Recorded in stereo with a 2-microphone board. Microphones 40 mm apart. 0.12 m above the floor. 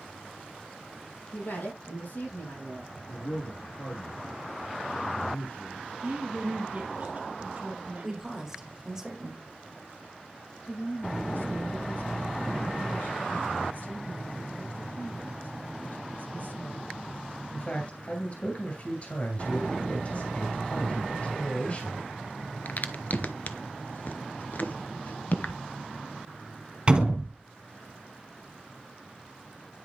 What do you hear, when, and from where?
1.3 s a woman speaking: 70° left (ahead or behind), 5.5 m
3.1 s a man speaking: 65° left (ahead or behind), 6.5 m
6.0 s a woman speaking: 35° right (ahead or behind), 1.4 m
8.0 s a woman speaking: 10° right (ahead or behind), 3 m
10.7 s a woman speaking: 70° left (ahead or behind), 5.5 m
17.5 s a man speaking: 35° left (ahead or behind), 2 m
22.6 s a crack: 50° left (ahead or behind), 0.7 m
26.9 s a door slam: 25° right (ahead or behind), 2.5 m